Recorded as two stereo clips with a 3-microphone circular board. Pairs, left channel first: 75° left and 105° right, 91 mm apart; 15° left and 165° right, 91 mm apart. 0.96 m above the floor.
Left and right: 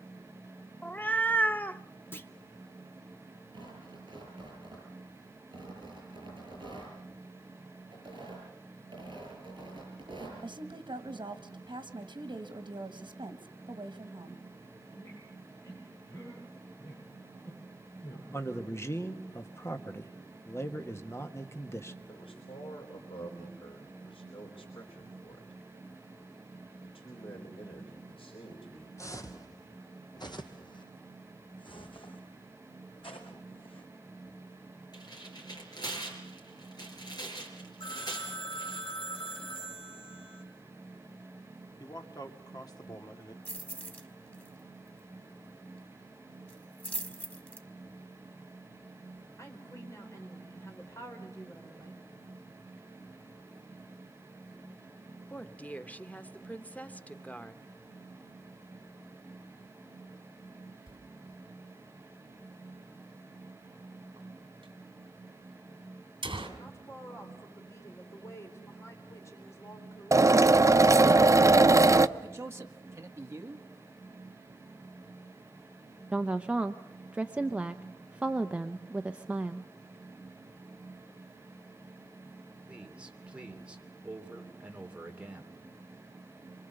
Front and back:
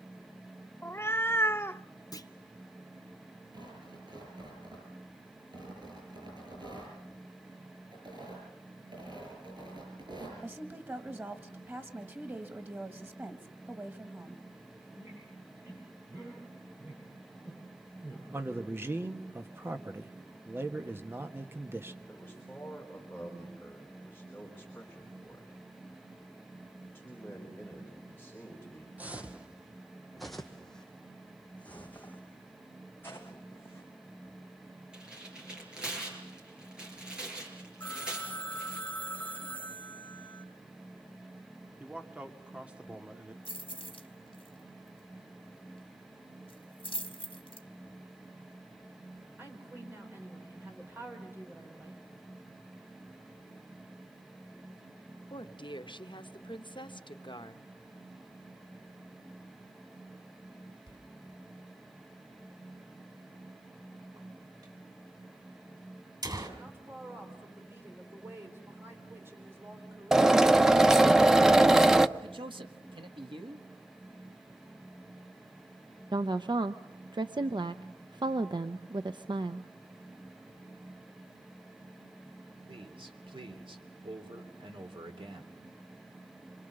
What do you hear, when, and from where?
0.8 s a cat meowing: 25° left, 0.5 m
2.1 s a clunk: 20° left, 1.0 m
3.5 s tearing paper: 135° right, 9 m
10.4 s a woman speaking: 105° right, 1.5 m
14.9 s a squeak: 135° left, 10 m
18.3 s a man speaking: 130° left, 1.4 m
22.1 s a man speaking: 90° left, 4 m
29.0 s footsteps: 125° left, 1.8 m; by 33.9 s 75° left, 3.5 m
34.9 s tearing paper: 115° left, 5 m
37.8 s a phone ringing: 90° left, 5 m
41.8 s a man speaking: 120° left, 1.8 m
43.5 s keys jangling: 5° left, 1.2 m
49.4 s a woman speaking: 130° left, 4.5 m
55.3 s a woman speaking: 5° left, 0.9 m
60.9 s a door slam: 125° right, 3 m
66.6 s a woman speaking: 130° left, 3.5 m
70.1 s a drill: 85° right, 0.6 m
72.2 s a man speaking: 165° right, 1.5 m
76.1 s a woman speaking: straight behind, 0.6 m
82.7 s a man speaking: straight behind, 2.5 m